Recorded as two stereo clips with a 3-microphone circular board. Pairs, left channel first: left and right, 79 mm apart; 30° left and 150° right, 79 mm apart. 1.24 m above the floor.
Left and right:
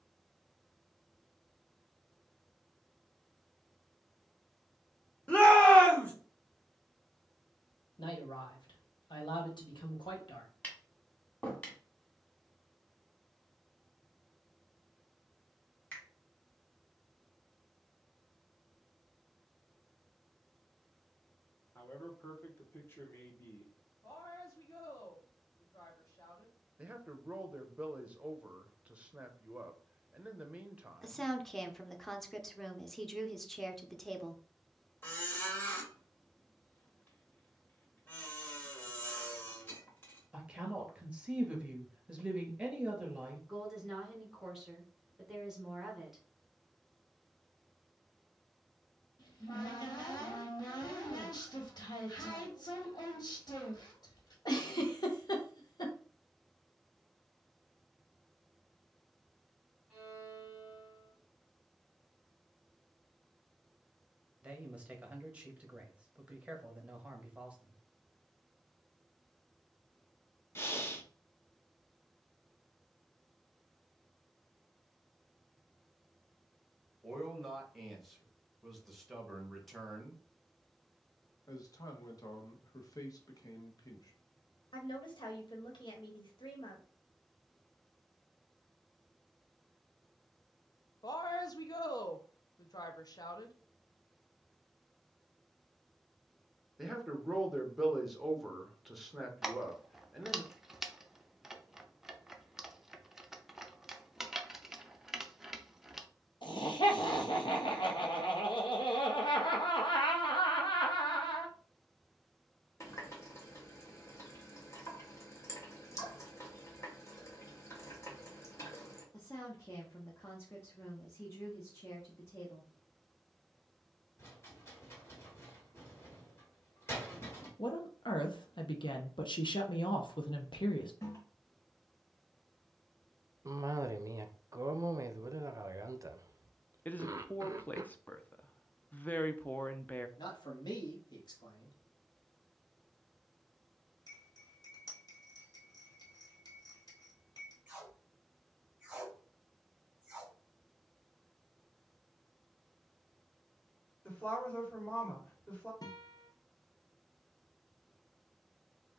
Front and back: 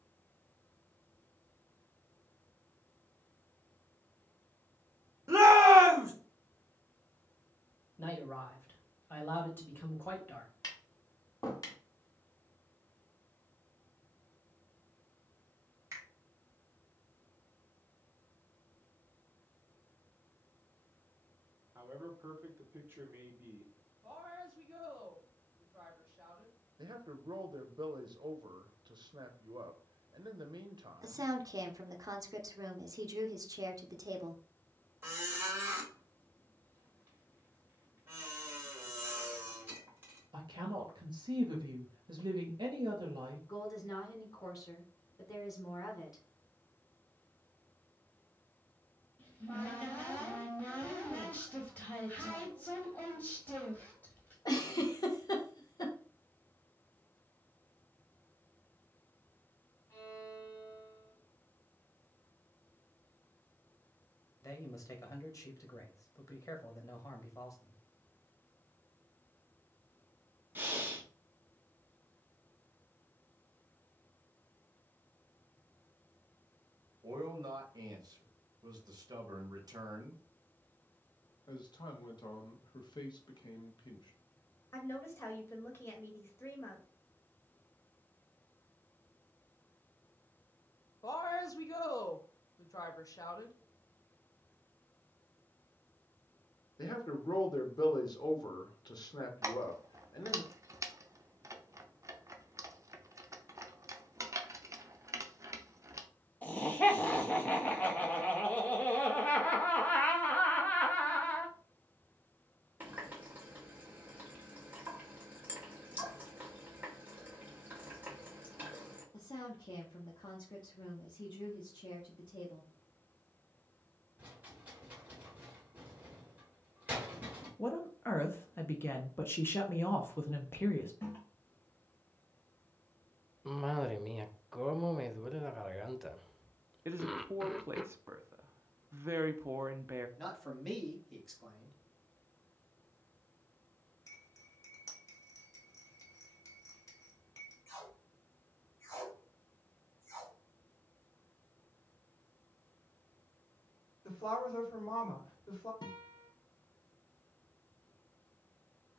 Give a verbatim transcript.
Load! Night arrived. I allowed it to become quite dark. However perfect the picture may be. Far as we go, the driver shouted. They have to roll their bellies over to snap you up, and in the meantime... A sound came from the conscript's room as he drew his chair to the table. I cannot conceive of you as living any other life. Gold is not any coarser, but there is more of it. Mit Stift halten. Heizung und Stift. Then you must take a hundred sheep to graze, but be careful that no harm befalls them. Oil not answer, was the stubborn return. As time went on, her face became pinched. I've noticed how you've been looking at me these three months. Far as we go, the driver shouted. They have to roll their bellies over to snap you up, and then... A sound came from the conscript's room as he drew his chair to the table. What on earth? I began, but she shut me off with an imperious... Madre mía, cómo me duele la garganta. It is a poor place, Bertha. Very poor and bare. Not for me, he exclaimed. The flowers are for Mama. The flowers...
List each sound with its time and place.
5.3 s a shout: 160° left, 1.6 m
8.0 s a man speaking: 90° left, 1.5 m
10.6 s tapping: 25° left, 1.6 m
15.9 s a finger snap: 160° left, 1.6 m
21.8 s a man speaking: 150° left, 1.3 m
24.0 s a woman speaking: 145° left, 1.8 m
26.8 s a man speaking: 165° right, 0.8 m
31.0 s a woman speaking: 175° left, 0.8 m
35.0 s a squeak: 150° left, 1.8 m
40.3 s a woman speaking: 170° right, 2.0 m
43.5 s a woman speaking: 5° right, 1.0 m
49.2 s a cupboard door: 95° left, 1.7 m
54.5 s a giggle: 60° left, 0.9 m
59.9 s a violin: 15° right, 1.8 m
64.4 s a man speaking: 15° right, 1.1 m
70.5 s breathing: 150° left, 0.8 m
77.0 s a man speaking: straight behind, 1.3 m
81.5 s a man speaking: 50° left, 1.0 m
84.7 s a woman speaking: 85° left, 1.4 m
91.0 s a woman speaking: 65° left, 0.7 m
96.8 s a man speaking: straight ahead, 1.0 m
99.4 s keys jangling: 175° right, 0.5 m
106.4 s laughter: 100° left, 1.0 m
112.8 s a running tap: 140° left, 1.3 m
119.1 s a woman speaking: 30° left, 1.0 m
124.2 s a rattle: 145° left, 1.6 m
127.6 s a woman speaking: 90° left, 0.6 m
131.0 s a toilet flushing: 70° left, 1.2 m
133.4 s a cough: 60° right, 0.5 m
136.8 s a woman speaking: 155° left, 0.5 m
140.2 s a man speaking: 115° left, 1.2 m
144.1 s cutlery clinking: 70° left, 1.1 m
147.7 s tape being pulled: 20° right, 2.5 m
154.1 s a woman speaking: 20° left, 2.5 m
155.8 s a guitar: 55° left, 0.8 m